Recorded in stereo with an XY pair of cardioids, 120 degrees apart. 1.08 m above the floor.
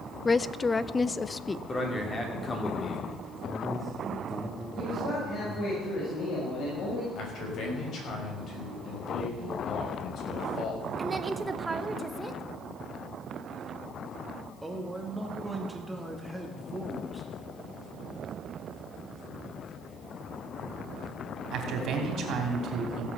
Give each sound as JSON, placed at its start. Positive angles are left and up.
{"t": 0.2, "sound": "a woman speaking", "azimuth_deg": 20, "distance_m": 0.6}
{"t": 1.7, "sound": "a man speaking", "azimuth_deg": 20, "distance_m": 3.5}
{"t": 3.4, "sound": "a man speaking", "azimuth_deg": 5, "distance_m": 3.0}
{"t": 4.8, "sound": "a man speaking", "azimuth_deg": 70, "distance_m": 7.0}
{"t": 7.2, "sound": "a man speaking", "azimuth_deg": 55, "distance_m": 6.0}
{"t": 11.0, "sound": "a woman speaking", "azimuth_deg": -20, "distance_m": 1.2}
{"t": 14.6, "sound": "a man speaking", "azimuth_deg": -5, "distance_m": 2.5}
{"t": 21.5, "sound": "a man speaking", "azimuth_deg": -60, "distance_m": 3.0}